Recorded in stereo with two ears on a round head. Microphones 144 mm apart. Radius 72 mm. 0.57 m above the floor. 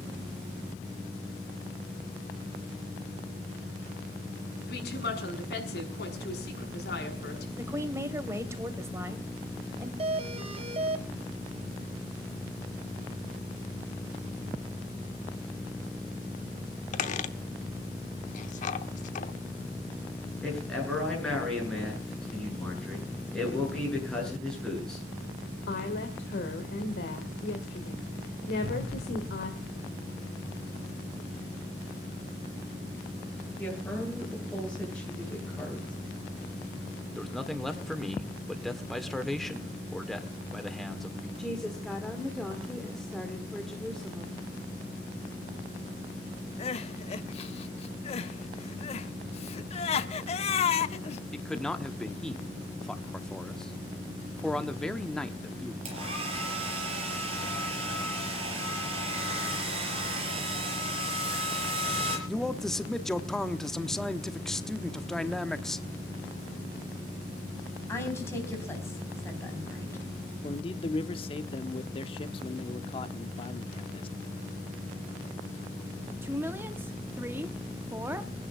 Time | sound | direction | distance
4.7 | a woman speaking | 70° left (ahead or behind) | 6.5 m
7.6 | a woman speaking | 20° right (ahead or behind) | 2.5 m
10.0 | a doorbell | 35° right (ahead or behind) | 1.2 m
16.9 | a squeak | 50° left (ahead or behind) | 1.1 m
20.4 | a man speaking | 5° left (ahead or behind) | 8 m
25.7 | a woman speaking | 70° left (ahead or behind) | 1.8 m
28.5 | an explosion | 50° right (ahead or behind) | 2.5 m
33.6 | a woman speaking | 10° left (ahead or behind) | 9 m
37.1 | a man speaking | centre (ahead or behind) | 2 m
41.4 | a woman speaking | 5° left (ahead or behind) | 2.0 m
46.6 | crying | 40° left (ahead or behind) | 0.7 m
51.3 | a man speaking | 5° left (ahead or behind) | 0.9 m
55.9 | a hair dryer | 35° right (ahead or behind) | 5 m
62.3 | a man speaking | centre (ahead or behind) | 1.0 m
67.9 | a woman speaking | 15° left (ahead or behind) | 4.5 m
70.4 | a man speaking | 35° left (ahead or behind) | 1.0 m
76.2 | a woman speaking | 15° right (ahead or behind) | 1.0 m